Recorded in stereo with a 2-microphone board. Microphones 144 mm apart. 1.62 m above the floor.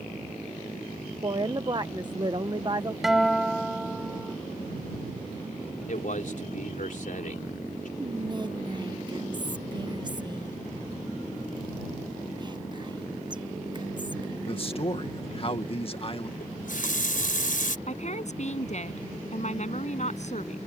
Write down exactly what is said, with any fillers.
For in the blackness lit only by the... It was to be her setting. Midnight conspiracy. Midnight conspiracy. The story of how these islands... My parents being dead, and my memory not serving,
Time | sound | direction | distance
1.2 | a woman speaking | 30° right (ahead or behind) | ?
3.0 | a guitar | centre (ahead or behind) | ?
5.9 | a man speaking | 65° left (ahead or behind) | ?
8.0 | whispering | 30° right (ahead or behind) | ?
14.4 | a man speaking | 40° left (ahead or behind) | ?
16.4 | a running tap | 70° left (ahead or behind) | ?
17.9 | a woman speaking | 55° left (ahead or behind) | ?